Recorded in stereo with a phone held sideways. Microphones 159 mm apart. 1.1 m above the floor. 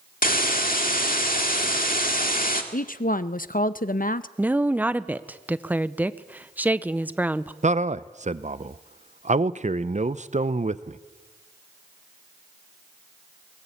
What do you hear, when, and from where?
0.2 s a hiss: 60° left (ahead or behind), 1.9 m
2.7 s a woman speaking: 60° left (ahead or behind), 0.6 m
4.4 s a woman speaking: 10° right (ahead or behind), 0.6 m
7.6 s a man speaking: 45° right (ahead or behind), 0.6 m